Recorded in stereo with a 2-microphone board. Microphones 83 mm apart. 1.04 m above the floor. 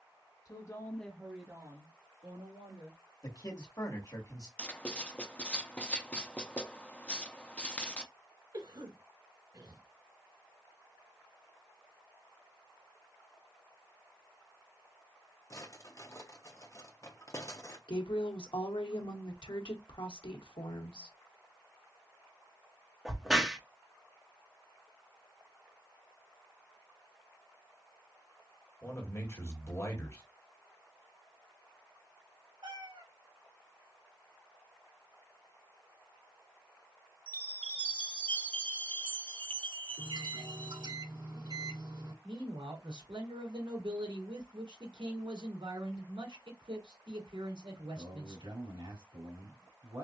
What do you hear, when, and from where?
0.5 s a woman speaking: 50° left (ahead or behind), 1.2 m; by 3.0 s 65° right (ahead or behind), 3 m
3.2 s a man speaking: 45° left (ahead or behind), 1.5 m
4.6 s writing: 15° left (ahead or behind), 0.5 m
8.5 s a cough: 70° right (ahead or behind), 1.3 m
15.5 s a drawer: 40° left (ahead or behind), 0.8 m
17.9 s a woman speaking: 75° left (ahead or behind), 1.0 m
23.1 s a crack: 10° right (ahead or behind), 1.1 m
28.8 s a man speaking: 30° left (ahead or behind), 1.6 m
32.6 s a cat meowing: 80° right, 2.5 m
37.3 s a chime: 20° left (ahead or behind), 0.7 m
40.0 s a microwave: 70° right (ahead or behind), 2.5 m
42.2 s a man speaking: 85° right, 2.5 m
48.0 s a man speaking: 80° right, 3 m